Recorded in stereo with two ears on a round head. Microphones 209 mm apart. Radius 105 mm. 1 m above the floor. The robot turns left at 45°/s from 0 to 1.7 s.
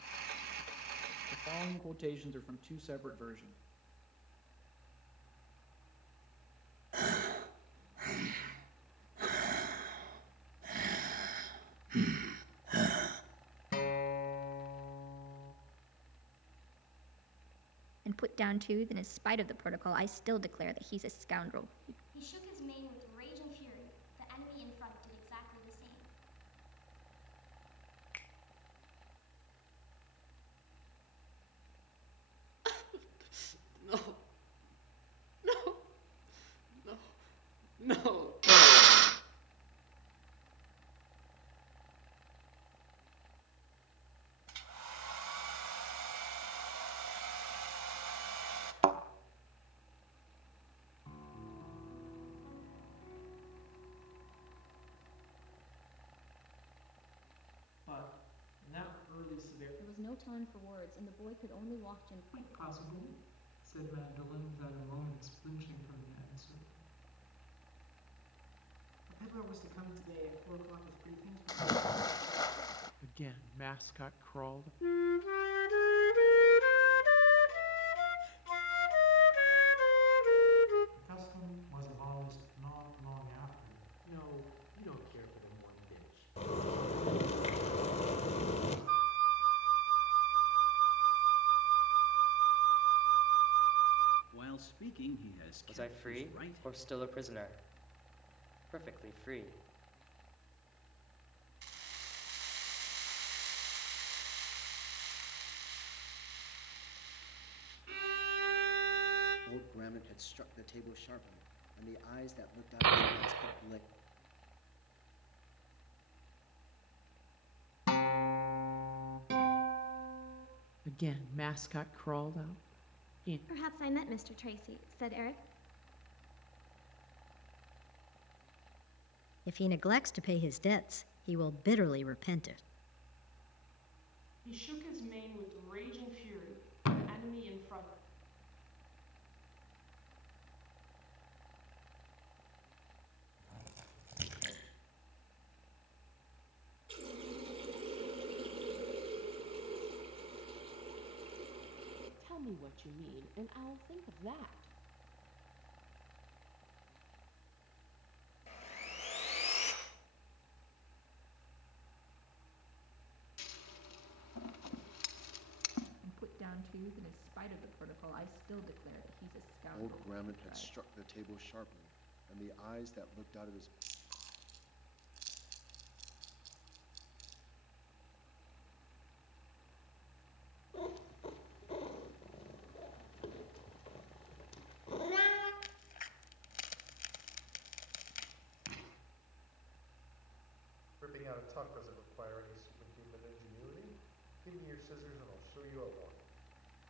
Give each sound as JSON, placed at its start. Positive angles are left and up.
{"t": 1.3, "sound": "a man speaking", "side_deg": 10, "distance_m": 1.3}
{"t": 6.9, "sound": "a gasp", "side_deg": -40, "distance_m": 1.2}
{"t": 13.7, "sound": "a guitar", "side_deg": 40, "distance_m": 2.5}
{"t": 18.1, "sound": "a woman speaking", "side_deg": -45, "distance_m": 0.8}
{"t": 22.1, "sound": "a woman speaking", "side_deg": 75, "distance_m": 6.5}
{"t": 28.1, "sound": "a finger snap", "side_deg": 5, "distance_m": 0.9}
{"t": 32.6, "sound": "crying", "side_deg": -50, "distance_m": 1.3}
{"t": 38.4, "sound": "a drill", "side_deg": -50, "distance_m": 0.6}
{"t": 44.5, "sound": "a hair dryer", "side_deg": -80, "distance_m": 2.5}
{"t": 48.8, "sound": "a thud", "side_deg": -25, "distance_m": 1.1}
{"t": 51.0, "sound": "a piano", "side_deg": 25, "distance_m": 4.0}
{"t": 57.9, "sound": "a woman speaking", "side_deg": 35, "distance_m": 9.0}
{"t": 59.8, "sound": "a woman speaking", "side_deg": 15, "distance_m": 1.8}
{"t": 62.3, "sound": "a woman speaking", "side_deg": 75, "distance_m": 10.0}
{"t": 69.1, "sound": "a man speaking", "side_deg": -80, "distance_m": 9.5}
{"t": 71.5, "sound": "a splash", "side_deg": 15, "distance_m": 0.8}
{"t": 73.0, "sound": "a woman speaking", "side_deg": 10, "distance_m": 0.9}
{"t": 74.8, "sound": "a flute", "side_deg": 55, "distance_m": 0.8}
{"t": 81.0, "sound": "a man speaking", "side_deg": -70, "distance_m": 7.5}
{"t": 84.0, "sound": "a man speaking", "side_deg": 75, "distance_m": 3.5}
{"t": 86.4, "sound": "a zipper", "side_deg": 30, "distance_m": 3.0}
{"t": 88.9, "sound": "a flute", "side_deg": -60, "distance_m": 0.5}
{"t": 94.3, "sound": "a man speaking", "side_deg": 55, "distance_m": 1.6}
{"t": 95.7, "sound": "a man speaking", "side_deg": 0, "distance_m": 2.0}
{"t": 101.6, "sound": "keys jangling", "side_deg": -50, "distance_m": 5.5}
{"t": 107.9, "sound": "a violin", "side_deg": -45, "distance_m": 5.0}
{"t": 109.5, "sound": "a man speaking", "side_deg": 45, "distance_m": 1.6}
{"t": 112.8, "sound": "a gunshot", "side_deg": -80, "distance_m": 2.0}
{"t": 117.9, "sound": "a guitar", "side_deg": 75, "distance_m": 1.4}
{"t": 119.3, "sound": "a guitar", "side_deg": -50, "distance_m": 9.0}
{"t": 120.8, "sound": "a woman speaking", "side_deg": 5, "distance_m": 0.9}
{"t": 123.5, "sound": "a woman speaking", "side_deg": 45, "distance_m": 1.8}
{"t": 129.5, "sound": "a woman speaking", "side_deg": 45, "distance_m": 0.6}
{"t": 134.4, "sound": "a woman speaking", "side_deg": -5, "distance_m": 9.5}
{"t": 136.8, "sound": "a thud", "side_deg": 70, "distance_m": 2.0}
{"t": 143.4, "sound": "a crack", "side_deg": -10, "distance_m": 3.5}
{"t": 146.9, "sound": "a running tap", "side_deg": -25, "distance_m": 2.5}
{"t": 152.2, "sound": "a woman speaking", "side_deg": -25, "distance_m": 1.3}
{"t": 158.5, "sound": "sawing", "side_deg": 30, "distance_m": 3.5}
{"t": 163.4, "sound": "scissors", "side_deg": 80, "distance_m": 2.0}
{"t": 166.0, "sound": "a woman speaking", "side_deg": -65, "distance_m": 1.7}
{"t": 169.7, "sound": "a man speaking", "side_deg": 0, "distance_m": 1.7}
{"t": 173.8, "sound": "chewing", "side_deg": -70, "distance_m": 4.0}
{"t": 180.7, "sound": "a cat meowing", "side_deg": 25, "distance_m": 2.5}
{"t": 185.6, "sound": "a crack", "side_deg": 35, "distance_m": 1.1}
{"t": 188.7, "sound": "writing", "side_deg": -45, "distance_m": 8.0}
{"t": 191.0, "sound": "a man speaking", "side_deg": -15, "distance_m": 6.0}